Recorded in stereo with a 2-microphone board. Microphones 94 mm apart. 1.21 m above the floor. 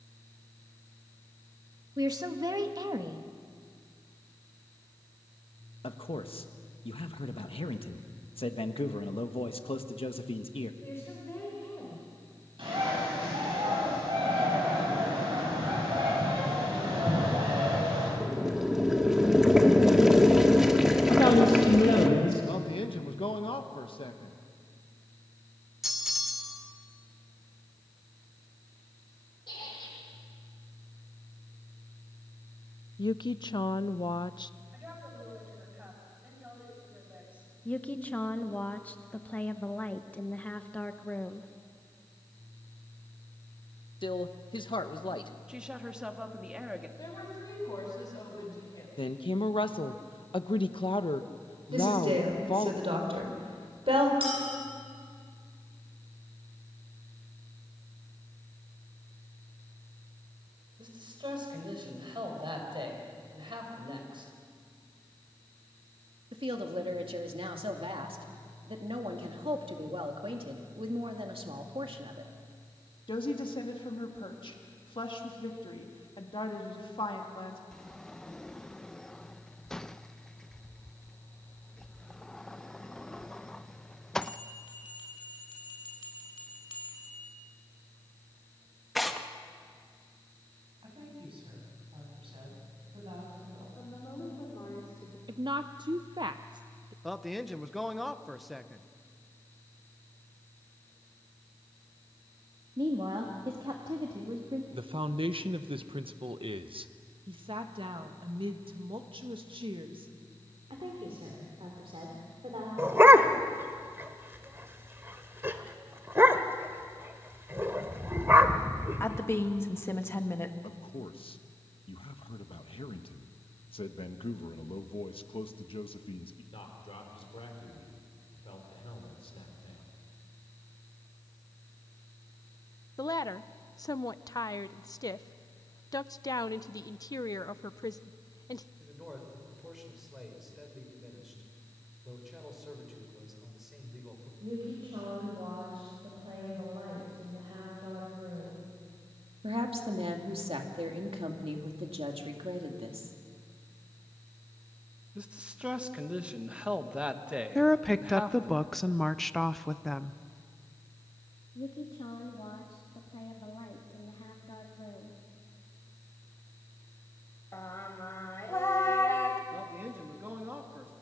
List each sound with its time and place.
2.0 s a woman speaking: 45° right (ahead or behind), 1.5 m
5.8 s a man speaking: 80° left, 1.3 m
10.8 s a woman speaking: 25° left (ahead or behind), 4 m
12.6 s a bird: 65° right (ahead or behind), 9.5 m
18.2 s boiling: 5° right (ahead or behind), 1.6 m
21.1 s a man speaking: 55° left (ahead or behind), 2 m
22.5 s a man speaking: 65° left (ahead or behind), 1.3 m
25.8 s a bell: 5° right (ahead or behind), 2.5 m
29.5 s a squeak: 55° left (ahead or behind), 8 m
33.0 s a woman speaking: 50° left (ahead or behind), 0.5 m
34.7 s a woman speaking: 20° right (ahead or behind), 9 m
37.6 s a woman speaking: 15° left (ahead or behind), 1.0 m
44.0 s a man speaking: 60° left (ahead or behind), 1.3 m
45.5 s a woman speaking: 10° right (ahead or behind), 1.7 m
47.0 s a woman speaking: 45° left (ahead or behind), 7 m
49.0 s a woman speaking: 65° left (ahead or behind), 1.0 m
51.7 s a woman speaking: 80° right, 4 m
54.2 s a clink: 75° right (ahead or behind), 8 m
60.8 s a man speaking: 60° right (ahead or behind), 4.5 m
66.3 s a woman speaking: 75° right (ahead or behind), 2.5 m
73.1 s a woman speaking: 60° left (ahead or behind), 2 m
77.7 s a sliding door: 5° left (ahead or behind), 0.5 m
84.2 s a bell: 60° left (ahead or behind), 5 m
89.0 s tearing paper: centre (ahead or behind), 1.3 m
90.8 s a woman speaking: 75° right (ahead or behind), 7 m
93.8 s a woman speaking: 40° left (ahead or behind), 3.5 m
95.3 s a woman speaking: 55° right (ahead or behind), 0.5 m
97.0 s a man speaking: centre (ahead or behind), 0.8 m
102.8 s a woman speaking: 60° right (ahead or behind), 1.7 m
104.7 s a man speaking: 70° right (ahead or behind), 0.8 m
107.3 s a woman speaking: 65° right (ahead or behind), 1.8 m
110.7 s a woman speaking: 85° right, 3 m
112.8 s a dog barking: 25° right (ahead or behind), 1.3 m
119.0 s a woman speaking: 25° left (ahead or behind), 1.5 m
120.6 s a man speaking: 75° left (ahead or behind), 1.1 m
126.5 s a man speaking: 85° left, 4 m
133.0 s a woman speaking: 40° left (ahead or behind), 0.6 m
138.8 s a man speaking: 5° right (ahead or behind), 5 m
144.4 s a woman speaking: 65° right (ahead or behind), 5 m
149.4 s a woman speaking: 85° right, 2 m
155.2 s a man speaking: 15° right (ahead or behind), 1.3 m
157.6 s a woman speaking: centre (ahead or behind), 0.6 m
161.6 s a woman speaking: 60° left (ahead or behind), 1.7 m
167.5 s singing: 30° left (ahead or behind), 1.8 m
169.5 s a man speaking: 25° right (ahead or behind), 1.5 m